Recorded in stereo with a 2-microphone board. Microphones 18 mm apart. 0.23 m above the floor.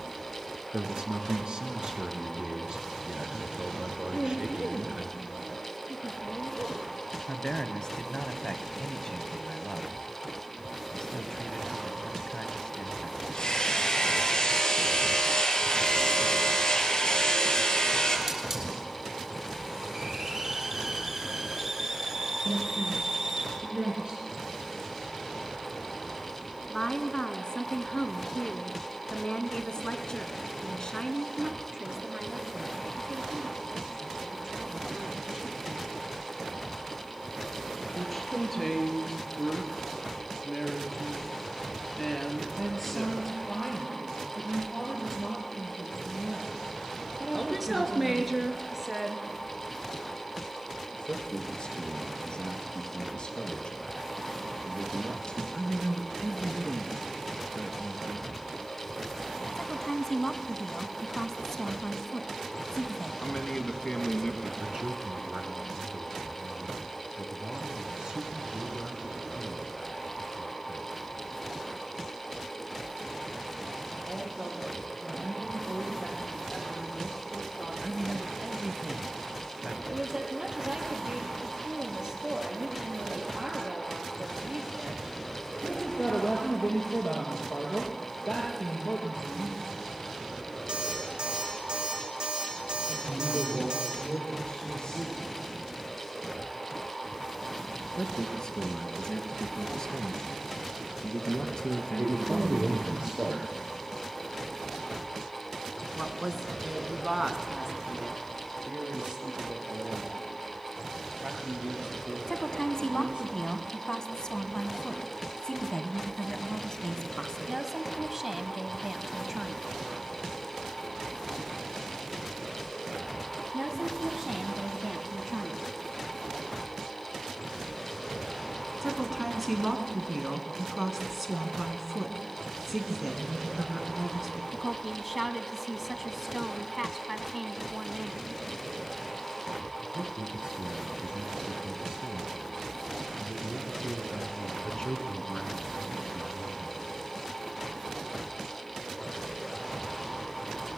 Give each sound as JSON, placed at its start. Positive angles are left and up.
{"t": 0.7, "sound": "a man speaking", "side_deg": -65, "distance_m": 3.0}
{"t": 4.1, "sound": "a woman speaking", "side_deg": 60, "distance_m": 3.5}
{"t": 7.3, "sound": "a man speaking", "side_deg": 35, "distance_m": 1.5}
{"t": 13.3, "sound": "hammering", "side_deg": 45, "distance_m": 5.0}
{"t": 18.3, "sound": "a hiss", "side_deg": -35, "distance_m": 5.5}
{"t": 22.4, "sound": "a woman speaking", "side_deg": -60, "distance_m": 3.5}
{"t": 26.7, "sound": "a woman speaking", "side_deg": 50, "distance_m": 1.9}
{"t": 31.4, "sound": "a woman speaking", "side_deg": -50, "distance_m": 3.0}
{"t": 38.0, "sound": "a woman speaking", "side_deg": 10, "distance_m": 4.0}
{"t": 42.6, "sound": "a woman speaking", "side_deg": 10, "distance_m": 5.0}
{"t": 47.3, "sound": "a woman speaking", "side_deg": -10, "distance_m": 3.0}
{"t": 50.9, "sound": "a man speaking", "side_deg": 55, "distance_m": 4.5}
{"t": 55.5, "sound": "a man speaking", "side_deg": 55, "distance_m": 1.8}
{"t": 59.5, "sound": "a woman speaking", "side_deg": 20, "distance_m": 1.7}
{"t": 63.2, "sound": "a man speaking", "side_deg": 40, "distance_m": 1.7}
{"t": 64.6, "sound": "a man speaking", "side_deg": -60, "distance_m": 3.0}
{"t": 67.2, "sound": "a man speaking", "side_deg": -60, "distance_m": 3.0}
{"t": 74.1, "sound": "a woman speaking", "side_deg": -5, "distance_m": 8.5}
{"t": 77.8, "sound": "a man speaking", "side_deg": -15, "distance_m": 1.1}
{"t": 79.9, "sound": "a woman speaking", "side_deg": -50, "distance_m": 6.5}
{"t": 85.6, "sound": "a man speaking", "side_deg": 45, "distance_m": 6.0}
{"t": 90.7, "sound": "an alarm clock", "side_deg": -85, "distance_m": 4.5}
{"t": 92.9, "sound": "a man speaking", "side_deg": 50, "distance_m": 9.5}
{"t": 97.8, "sound": "a man speaking", "side_deg": 50, "distance_m": 1.6}
{"t": 102.0, "sound": "a man speaking", "side_deg": -60, "distance_m": 4.5}
{"t": 106.0, "sound": "a woman speaking", "side_deg": -15, "distance_m": 2.5}
{"t": 108.7, "sound": "a man speaking", "side_deg": -75, "distance_m": 5.0}
{"t": 112.3, "sound": "a woman speaking", "side_deg": 45, "distance_m": 1.5}
{"t": 117.5, "sound": "a woman speaking", "side_deg": -20, "distance_m": 1.3}
{"t": 123.5, "sound": "a woman speaking", "side_deg": -30, "distance_m": 1.4}
{"t": 128.8, "sound": "a woman speaking", "side_deg": -10, "distance_m": 3.0}
{"t": 134.5, "sound": "a woman speaking", "side_deg": -5, "distance_m": 2.0}
{"t": 139.8, "sound": "a man speaking", "side_deg": -45, "distance_m": 2.0}
{"t": 144.6, "sound": "a man speaking", "side_deg": 40, "distance_m": 2.5}